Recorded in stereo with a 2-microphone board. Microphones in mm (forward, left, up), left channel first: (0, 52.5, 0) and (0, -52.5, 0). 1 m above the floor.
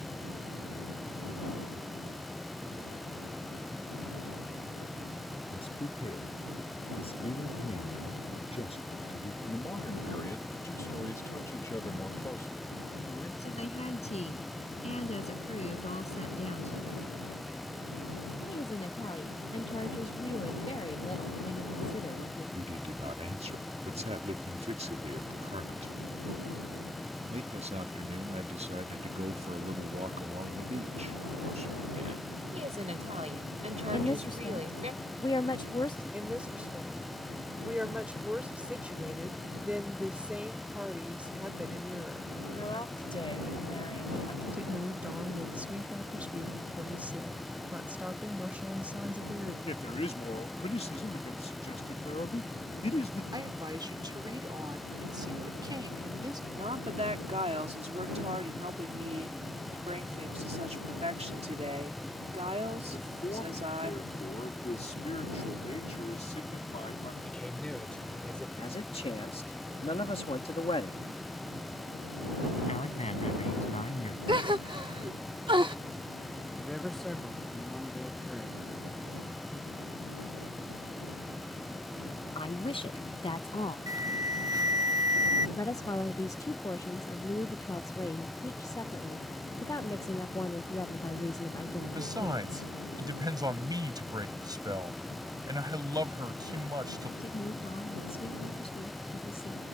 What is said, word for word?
And as a crew, all sat down. I was in a party, and characters really very little when you consider it. Rudy did not answer, but sat looking fixedly at the front. Late this afternoon, I decided to go for a little walk along the beach. He is an Italian, and characters really... We are much worse in this respect. We are much worse situated than the same parties have been in Europe. Well, it moved on with sweep after sweep for his city, not stopping nor showing signs of fear. If there is moral criticism suggested thereof, it is the... I advise you to read on and see what you can. This Rampadak Giles has worked hard in helping me bring things to such perfection today. Giles, says I, the spiritual nature is signified by the king knew it. If it hasn't chanced, none of us went to the wedding. Never several in one day occurred. I wish it, that's all. Let us follow these two portions of Louis the twelfth's reign grouped separately, without mixing up one with the other by reason of identity. Besides, it depends on me to break the spell, and I love her too much to...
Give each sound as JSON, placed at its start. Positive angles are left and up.
{"t": 5.5, "sound": "a man speaking", "side_deg": 55}
{"t": 9.4, "sound": "a man speaking", "side_deg": 25}
{"t": 13.4, "sound": "a woman speaking", "side_deg": 85}
{"t": 18.5, "sound": "a woman speaking", "side_deg": 60}
{"t": 22.6, "sound": "a man speaking", "side_deg": -70}
{"t": 27.3, "sound": "a man speaking", "side_deg": -75}
{"t": 32.5, "sound": "a woman speaking", "side_deg": -80}
{"t": 33.9, "sound": "a woman speaking", "side_deg": 45}
{"t": 36.1, "sound": "a woman speaking", "side_deg": -10}
{"t": 42.5, "sound": "a woman speaking", "side_deg": 45}
{"t": 44.5, "sound": "a woman speaking", "side_deg": -15}
{"t": 49.6, "sound": "a man speaking", "side_deg": 65}
{"t": 53.3, "sound": "a woman speaking", "side_deg": -40}
{"t": 56.5, "sound": "a woman speaking", "side_deg": -75}
{"t": 62.9, "sound": "a man speaking", "side_deg": 75}
{"t": 67.2, "sound": "a man speaking", "side_deg": 10}
{"t": 68.6, "sound": "a man speaking", "side_deg": 60}
{"t": 72.7, "sound": "a man speaking", "side_deg": 80}
{"t": 74.3, "sound": "a gasp", "side_deg": -45}
{"t": 76.6, "sound": "a man speaking", "side_deg": 5}
{"t": 82.3, "sound": "a woman speaking", "side_deg": 50}
{"t": 83.9, "sound": "an alarm", "side_deg": -35}
{"t": 85.6, "sound": "a woman speaking", "side_deg": 30}
{"t": 91.8, "sound": "a man speaking", "side_deg": -40}
{"t": 97.2, "sound": "a woman speaking", "side_deg": 60}